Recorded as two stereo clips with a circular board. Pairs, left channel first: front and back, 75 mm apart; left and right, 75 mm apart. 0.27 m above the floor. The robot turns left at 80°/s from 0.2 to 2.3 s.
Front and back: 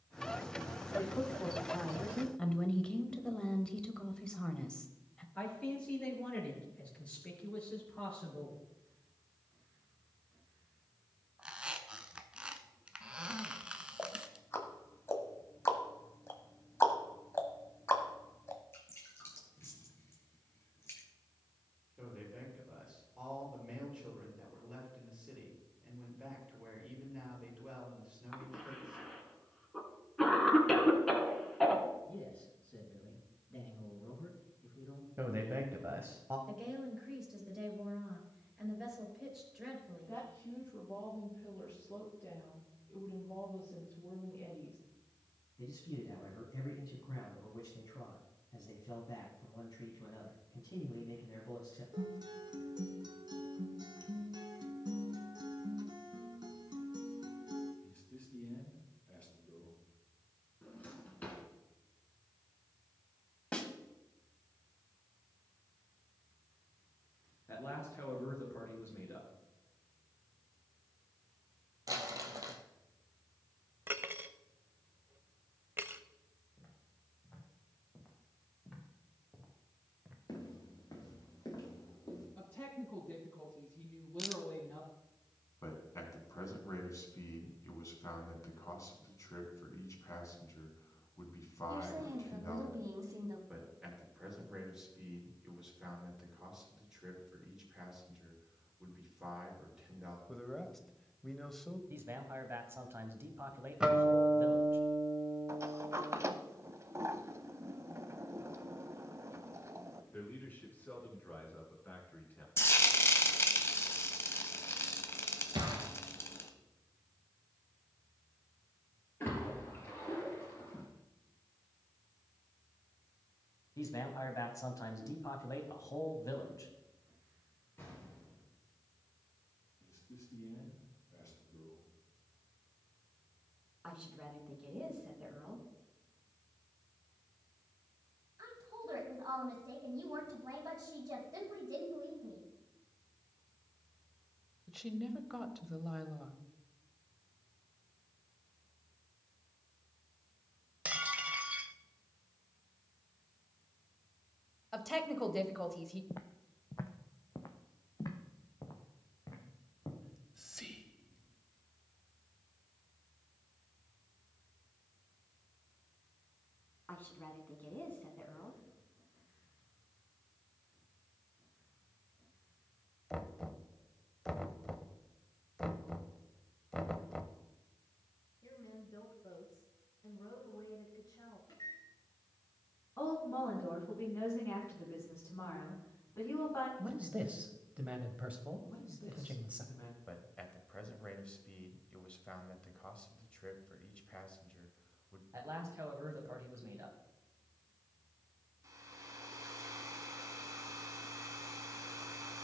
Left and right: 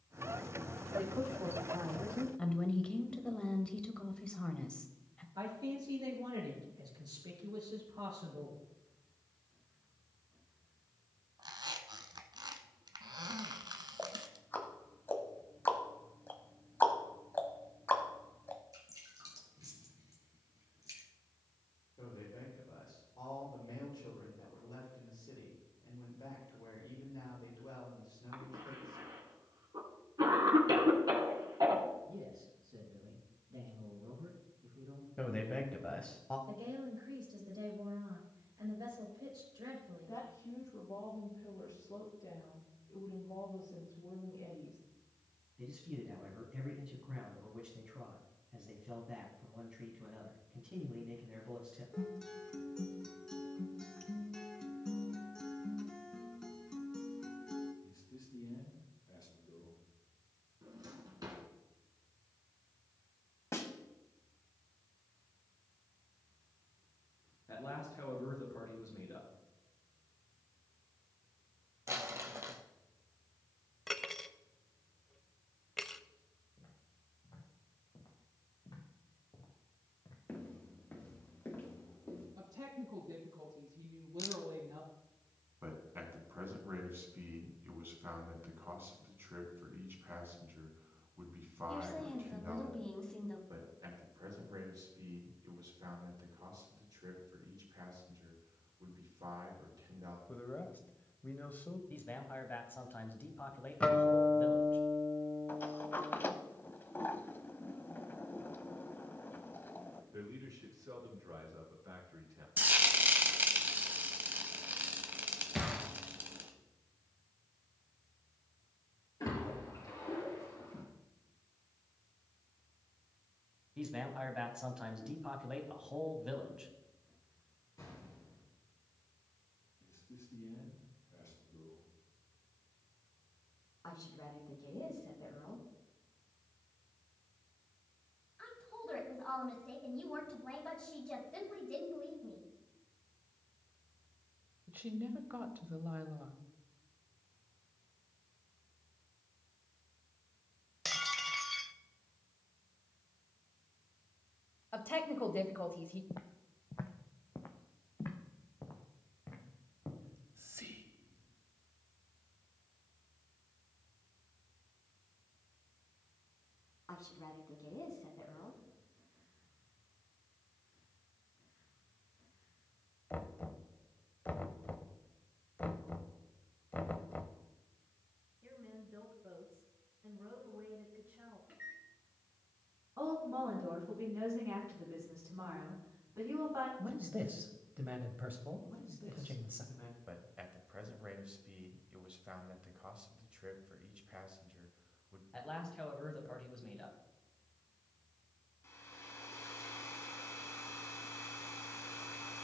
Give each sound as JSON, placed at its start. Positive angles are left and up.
{"t": 0.9, "sound": "a woman speaking", "azimuth_deg": -25, "distance_m": 1.8}
{"t": 2.4, "sound": "a woman speaking", "azimuth_deg": 50, "distance_m": 1.0}
{"t": 5.3, "sound": "a man speaking", "azimuth_deg": -75, "distance_m": 4.0}
{"t": 11.4, "sound": "a squeak", "azimuth_deg": -105, "distance_m": 0.8}
{"t": 14.0, "sound": "ticking", "azimuth_deg": 40, "distance_m": 1.1}
{"t": 18.7, "sound": "dripping", "azimuth_deg": -55, "distance_m": 2.5}
{"t": 22.0, "sound": "a man speaking", "azimuth_deg": 95, "distance_m": 6.0}
{"t": 28.3, "sound": "a cough", "azimuth_deg": -85, "distance_m": 3.0}
{"t": 32.0, "sound": "a man speaking", "azimuth_deg": -70, "distance_m": 4.0}
{"t": 35.2, "sound": "a man speaking", "azimuth_deg": 150, "distance_m": 1.2}
{"t": 36.5, "sound": "a woman speaking", "azimuth_deg": -95, "distance_m": 5.0}
{"t": 40.1, "sound": "a woman speaking", "azimuth_deg": 55, "distance_m": 4.5}
{"t": 45.6, "sound": "a man speaking", "azimuth_deg": -15, "distance_m": 2.5}
{"t": 51.9, "sound": "a guitar", "azimuth_deg": 170, "distance_m": 1.4}
{"t": 57.8, "sound": "a man speaking", "azimuth_deg": 70, "distance_m": 4.5}
{"t": 60.6, "sound": "a drawer", "azimuth_deg": -70, "distance_m": 2.0}
{"t": 63.5, "sound": "a snare drum", "azimuth_deg": 70, "distance_m": 1.2}
{"t": 67.5, "sound": "a man speaking", "azimuth_deg": 50, "distance_m": 3.5}
{"t": 71.9, "sound": "crumpling", "azimuth_deg": -140, "distance_m": 1.4}
{"t": 73.9, "sound": "cutlery clinking", "azimuth_deg": 170, "distance_m": 0.6}
{"t": 76.6, "sound": "footsteps", "azimuth_deg": 65, "distance_m": 5.5}
{"t": 80.3, "sound": "footsteps", "azimuth_deg": 25, "distance_m": 3.5}
{"t": 82.3, "sound": "a woman speaking", "azimuth_deg": -60, "distance_m": 5.0}
{"t": 84.2, "sound": "a crack", "azimuth_deg": 85, "distance_m": 0.5}
{"t": 85.6, "sound": "a man speaking", "azimuth_deg": -35, "distance_m": 2.5}
{"t": 91.7, "sound": "a woman speaking", "azimuth_deg": 165, "distance_m": 2.5}
{"t": 93.5, "sound": "a man speaking", "azimuth_deg": -100, "distance_m": 4.5}
{"t": 100.3, "sound": "a man speaking", "azimuth_deg": 80, "distance_m": 0.9}
{"t": 101.9, "sound": "a man speaking", "azimuth_deg": 140, "distance_m": 1.2}
{"t": 103.8, "sound": "a guitar", "azimuth_deg": 120, "distance_m": 1.4}
{"t": 105.5, "sound": "a sliding door", "azimuth_deg": 140, "distance_m": 0.7}
{"t": 110.1, "sound": "a man speaking", "azimuth_deg": -65, "distance_m": 3.5}
{"t": 112.6, "sound": "frying", "azimuth_deg": -35, "distance_m": 1.0}
{"t": 115.5, "sound": "a gunshot", "azimuth_deg": -175, "distance_m": 1.7}
{"t": 119.2, "sound": "a splash", "azimuth_deg": 55, "distance_m": 5.0}
{"t": 123.8, "sound": "a man speaking", "azimuth_deg": -10, "distance_m": 1.8}
{"t": 127.8, "sound": "an explosion", "azimuth_deg": 55, "distance_m": 3.5}
{"t": 129.8, "sound": "a man speaking", "azimuth_deg": 50, "distance_m": 6.0}
{"t": 133.8, "sound": "a woman speaking", "azimuth_deg": 100, "distance_m": 3.5}
{"t": 138.4, "sound": "a woman speaking", "azimuth_deg": 160, "distance_m": 2.0}
{"t": 144.7, "sound": "a woman speaking", "azimuth_deg": -95, "distance_m": 1.0}
{"t": 150.8, "sound": "dishes clattering", "azimuth_deg": 180, "distance_m": 0.6}
{"t": 154.7, "sound": "a woman speaking", "azimuth_deg": 85, "distance_m": 1.0}
{"t": 156.1, "sound": "footsteps", "azimuth_deg": 55, "distance_m": 0.6}
{"t": 160.0, "sound": "whispering", "azimuth_deg": -100, "distance_m": 1.1}
{"t": 166.9, "sound": "a woman speaking", "azimuth_deg": 60, "distance_m": 2.0}
{"t": 173.1, "sound": "knocking", "azimuth_deg": 70, "distance_m": 0.7}
{"t": 178.4, "sound": "a woman speaking", "azimuth_deg": -30, "distance_m": 4.0}
{"t": 181.5, "sound": "a microwave", "azimuth_deg": -25, "distance_m": 3.0}
{"t": 183.0, "sound": "a woman speaking", "azimuth_deg": -45, "distance_m": 3.5}
{"t": 186.8, "sound": "a man speaking", "azimuth_deg": -125, "distance_m": 1.2}
{"t": 188.7, "sound": "a man speaking", "azimuth_deg": 45, "distance_m": 2.5}
{"t": 190.1, "sound": "a man speaking", "azimuth_deg": -45, "distance_m": 1.4}
{"t": 195.3, "sound": "a man speaking", "azimuth_deg": 165, "distance_m": 2.0}
{"t": 198.6, "sound": "a hair dryer", "azimuth_deg": 140, "distance_m": 1.2}